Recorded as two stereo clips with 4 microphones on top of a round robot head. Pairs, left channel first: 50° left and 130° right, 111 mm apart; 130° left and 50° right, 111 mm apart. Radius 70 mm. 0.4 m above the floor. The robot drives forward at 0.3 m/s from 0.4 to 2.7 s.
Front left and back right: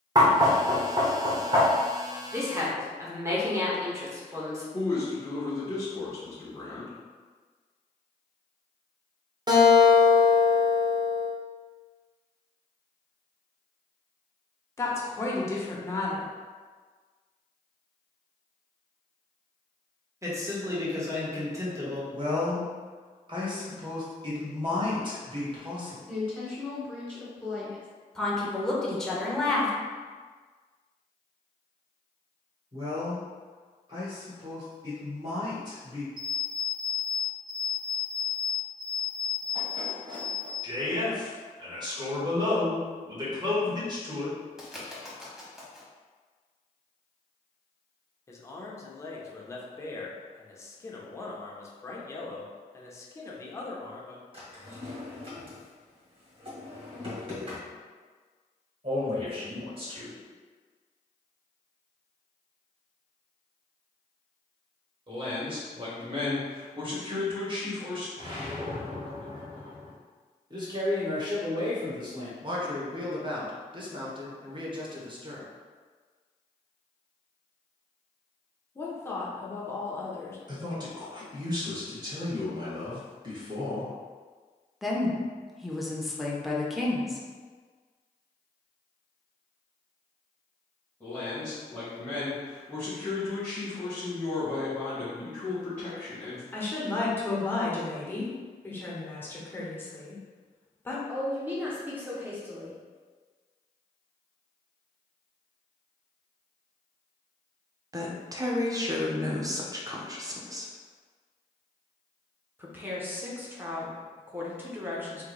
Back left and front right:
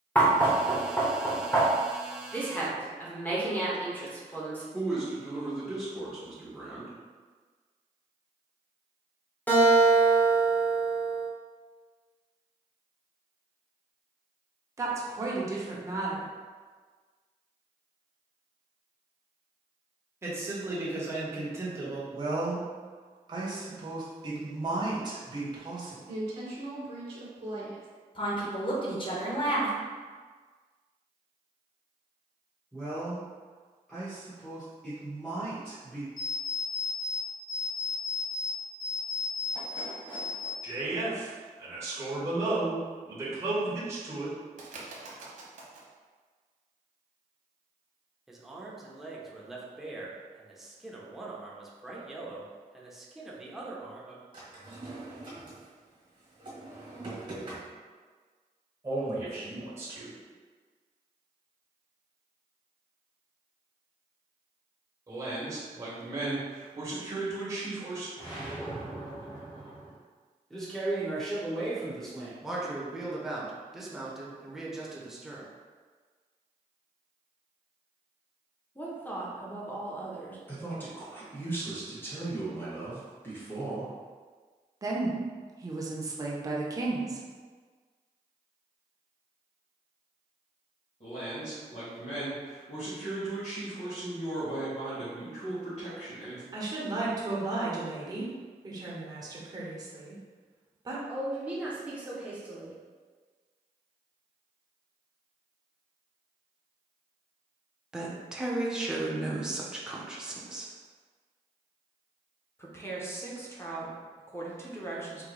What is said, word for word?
This habit of making out interest funds. Who is to deliver the discourse, Mister Brand? That's quite a different matter. It's simply because I am contemptible. Well, I suppose it might be possible. An intentional breach of politeness. Time people looked at each other and laughed. Well, I suppose it might be. J F, and a score below, with a clove hitched to it. His arms and legs were left bare, and the skin of one arm was bright yellow, and the skin of the other arm of... Only if he wants to. The lands, like the men, were secured to a chief or... Who's carrying our ship away from this land? Marjorie wheeled about, dismounted, and readjusted the stern. What thought above all others? I thought it quite useless to tell you, my love, before. Then he was enslaved by the kings. The lands, like the men, were secured to a chief or seigneur by a bond of mutual protection and... I should like to oblige a lady, returned the master courteously. But... Oh, you need not speak so hastily. But Terry showed no such consciousness. Prepare six trout according to directions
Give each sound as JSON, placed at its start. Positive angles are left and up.
{"t": 0.1, "sound": "knocking", "azimuth_deg": -160, "distance_m": 1.0}
{"t": 2.3, "sound": "a woman speaking", "azimuth_deg": -165, "distance_m": 1.2}
{"t": 4.7, "sound": "a man speaking", "azimuth_deg": 35, "distance_m": 1.0}
{"t": 9.5, "sound": "a guitar", "azimuth_deg": -160, "distance_m": 1.2}
{"t": 14.8, "sound": "a woman speaking", "azimuth_deg": -5, "distance_m": 1.1}
{"t": 20.2, "sound": "a man speaking", "azimuth_deg": -95, "distance_m": 1.3}
{"t": 22.1, "sound": "a man speaking", "azimuth_deg": -95, "distance_m": 1.7}
{"t": 26.1, "sound": "a woman speaking", "azimuth_deg": -30, "distance_m": 1.9}
{"t": 28.1, "sound": "a woman speaking", "azimuth_deg": 130, "distance_m": 1.2}
{"t": 32.7, "sound": "a man speaking", "azimuth_deg": -150, "distance_m": 1.8}
{"t": 36.2, "sound": "an alarm clock", "azimuth_deg": 180, "distance_m": 1.5}
{"t": 40.6, "sound": "a man speaking", "azimuth_deg": -100, "distance_m": 1.4}
{"t": 44.6, "sound": "a bird", "azimuth_deg": -45, "distance_m": 1.1}
{"t": 48.3, "sound": "a man speaking", "azimuth_deg": 35, "distance_m": 0.9}
{"t": 54.3, "sound": "a drawer", "azimuth_deg": -95, "distance_m": 1.7}
{"t": 58.8, "sound": "a man speaking", "azimuth_deg": -110, "distance_m": 2.0}
{"t": 65.1, "sound": "a man speaking", "azimuth_deg": -105, "distance_m": 1.8}
{"t": 68.2, "sound": "a whoosh", "azimuth_deg": -175, "distance_m": 1.8}
{"t": 70.5, "sound": "a man speaking", "azimuth_deg": -145, "distance_m": 1.8}
{"t": 72.4, "sound": "a man speaking", "azimuth_deg": -135, "distance_m": 1.0}
{"t": 78.8, "sound": "a woman speaking", "azimuth_deg": 80, "distance_m": 0.8}
{"t": 80.5, "sound": "a man speaking", "azimuth_deg": -165, "distance_m": 1.9}
{"t": 84.8, "sound": "a woman speaking", "azimuth_deg": -45, "distance_m": 0.9}
{"t": 91.0, "sound": "a man speaking", "azimuth_deg": 125, "distance_m": 1.9}
{"t": 96.5, "sound": "a woman speaking", "azimuth_deg": -15, "distance_m": 1.2}
{"t": 101.1, "sound": "a woman speaking", "azimuth_deg": -100, "distance_m": 0.8}
{"t": 107.9, "sound": "a woman speaking", "azimuth_deg": -125, "distance_m": 0.8}
{"t": 112.6, "sound": "a woman speaking", "azimuth_deg": 175, "distance_m": 0.9}